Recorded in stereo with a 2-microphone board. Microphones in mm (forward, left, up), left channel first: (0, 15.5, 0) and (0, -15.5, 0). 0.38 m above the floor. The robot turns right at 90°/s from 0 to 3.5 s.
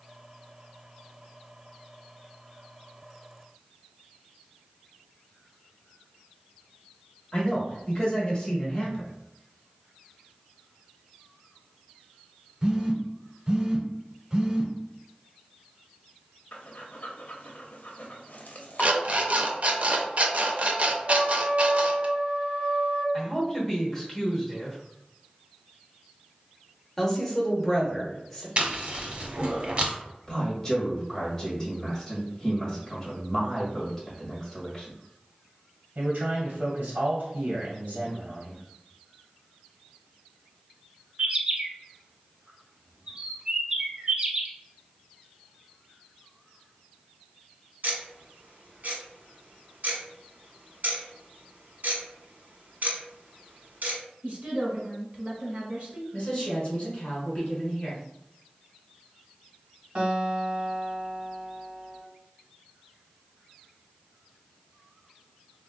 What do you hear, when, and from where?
7.3 s a man speaking: 30° left (ahead or behind), 1.0 m
12.6 s a phone buzzing: 15° right (ahead or behind), 0.9 m
16.5 s breathing: 60° left (ahead or behind), 0.6 m
18.8 s an alarm clock: 45° right (ahead or behind), 0.5 m
21.1 s a trumpet: 35° right (ahead or behind), 1.6 m
23.1 s a man speaking: 15° left (ahead or behind), 1.0 m
27.0 s a woman speaking: 5° left (ahead or behind), 0.9 m
28.6 s chewing: 40° right (ahead or behind), 0.8 m
30.3 s a man speaking: 15° left (ahead or behind), 1.3 m
36.0 s a man speaking: 55° right (ahead or behind), 1.5 m
41.2 s a bird: 30° right (ahead or behind), 0.6 m
47.8 s ticking: 70° right (ahead or behind), 1.1 m
54.2 s a woman speaking: 45° right (ahead or behind), 1.4 m
56.1 s a woman speaking: 35° left (ahead or behind), 1.7 m
60.0 s a guitar: 45° right (ahead or behind), 2.0 m